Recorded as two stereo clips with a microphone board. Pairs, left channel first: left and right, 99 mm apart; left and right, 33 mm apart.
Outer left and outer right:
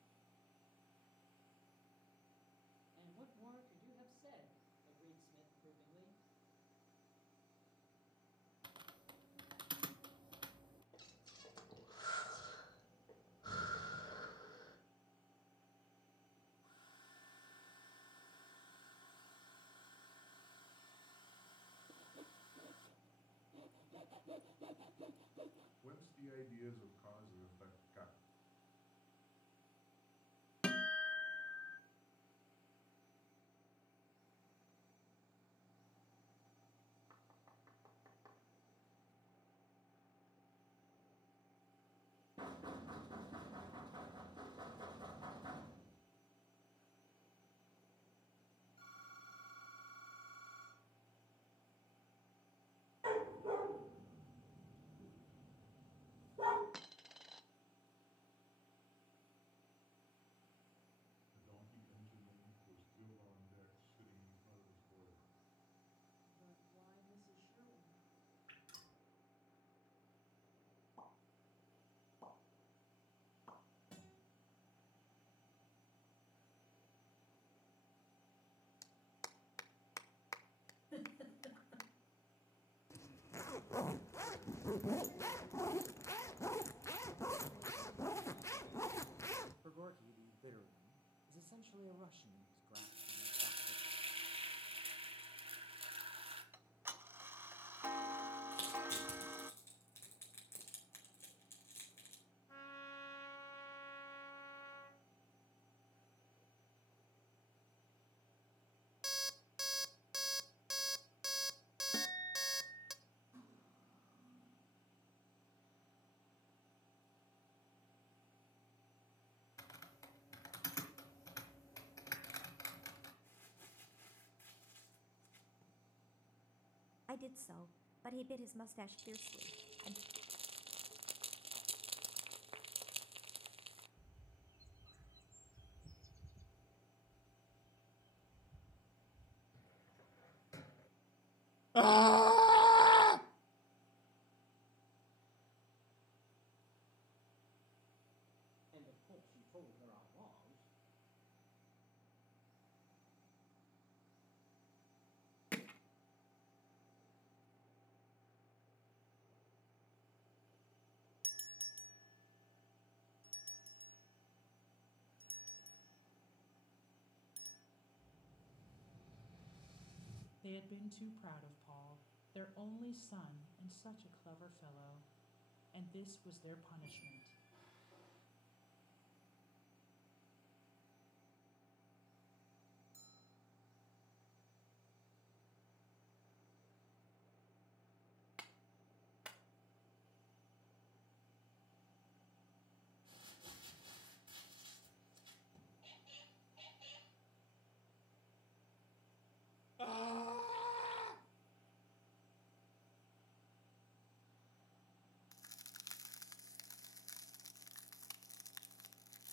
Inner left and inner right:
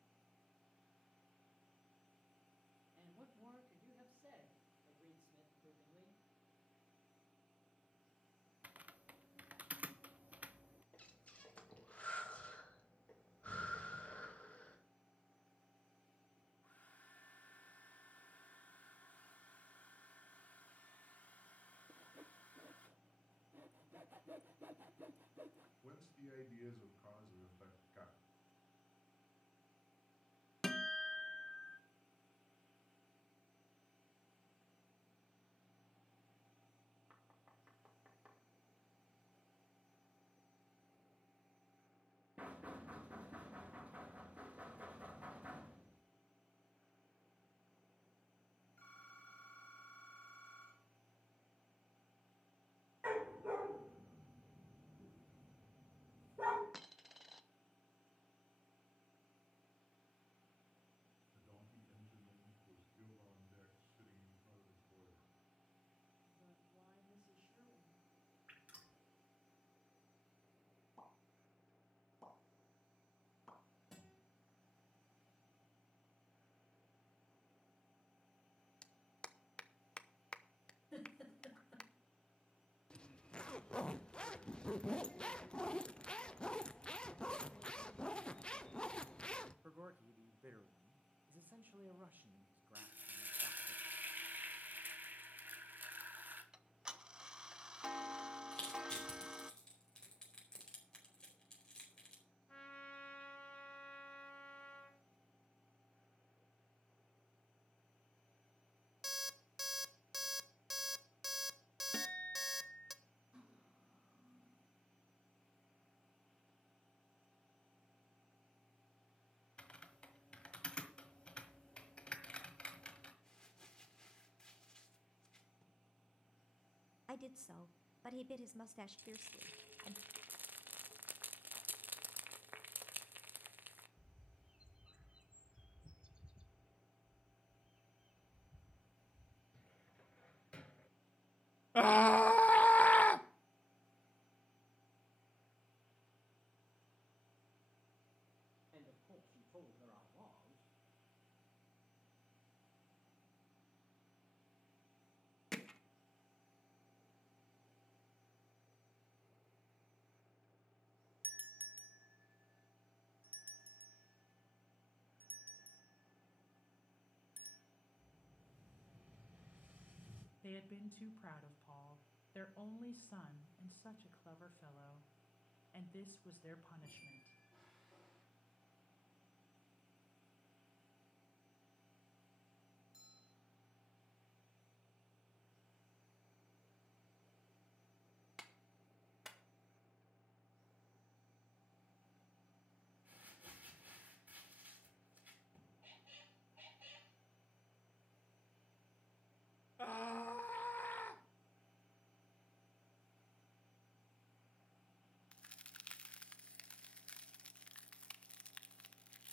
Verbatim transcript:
And what more could you have said? Agreed Smith approvingly. Whence the ideas of cause and effect got? For Gorky, the bitter one is essentially a Russian who's grasped in a toxic. I did so, but he bit his mustache fiercely, and... Ah! And of course he told her I was. They had been too proud of Paul, their only son and such a clever fellow, and this was their punishment. Ah!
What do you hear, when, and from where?
3.0 s a man speaking: 55° right (ahead or behind), 3 m
8.6 s typing on a keyboard: 50° right (ahead or behind), 0.8 m
10.9 s breathing: 45° left (ahead or behind), 2.5 m
16.6 s a hair dryer: 55° left (ahead or behind), 1.4 m
21.9 s sawing: 85° right, 0.8 m
25.8 s a man speaking: 15° left (ahead or behind), 4 m
30.6 s a guitar: 10° left (ahead or behind), 1.0 m
37.1 s knocking: 35° right (ahead or behind), 2.5 m
42.4 s knocking: 50° right (ahead or behind), 2.0 m
48.8 s a phone ringing: 65° left (ahead or behind), 4 m
53.0 s a dog barking: 65° right (ahead or behind), 3.5 m
56.7 s a dropped coin: 5° right (ahead or behind), 0.8 m
61.3 s a man speaking: 75° right (ahead or behind), 6.5 m
66.2 s a woman speaking: 30° right (ahead or behind), 4 m
68.5 s dripping: 55° right (ahead or behind), 5.5 m
71.0 s a pop: 15° left (ahead or behind), 4 m
73.9 s a guitar: 10° left (ahead or behind), 5 m
78.8 s a clap: 30° left (ahead or behind), 0.7 m
80.9 s a giggle: 20° left (ahead or behind), 5.5 m
82.9 s a zipper: 30° left (ahead or behind), 0.7 m
89.6 s a man speaking: 65° right (ahead or behind), 1.5 m
92.8 s frying: 70° right (ahead or behind), 1.4 m
96.5 s ticking: 25° right (ahead or behind), 0.8 m
98.5 s crushing: 25° left (ahead or behind), 4.5 m
102.5 s a trumpet: 30° left (ahead or behind), 2.5 m
109.0 s an alarm clock: 5° right (ahead or behind), 0.7 m
111.9 s a guitar: 35° left (ahead or behind), 0.5 m
113.3 s cutlery clinking: 25° right (ahead or behind), 3 m
119.6 s typing on a keyboard: 35° left (ahead or behind), 1.5 m
123.2 s crumpling: 20° left (ahead or behind), 1.8 m
127.1 s a woman speaking: 20° right (ahead or behind), 0.7 m
129.0 s frying: 75° right (ahead or behind), 0.5 m
134.0 s a bird: 30° right (ahead or behind), 0.6 m
139.5 s a cupboard door: 35° left (ahead or behind), 0.8 m
141.8 s a scream: 50° left (ahead or behind), 0.6 m
148.7 s a man speaking: 70° right (ahead or behind), 2 m
155.5 s hammering: 15° left (ahead or behind), 1.0 m
161.2 s a doorbell: 80° right, 1.1 m
168.0 s an explosion: 55° right (ahead or behind), 6.5 m
170.4 s a woman speaking: 65° left (ahead or behind), 1.8 m
176.8 s a squeak: 5° left (ahead or behind), 4 m
182.9 s a bell: 25° right (ahead or behind), 2.5 m
188.4 s a clap: 10° right (ahead or behind), 1.6 m
193.1 s crumpling: 60° right (ahead or behind), 3.5 m
195.8 s a squeak: 75° right (ahead or behind), 3.5 m
199.8 s a scream: 85° left, 2 m
205.3 s a crack: 35° left (ahead or behind), 0.5 m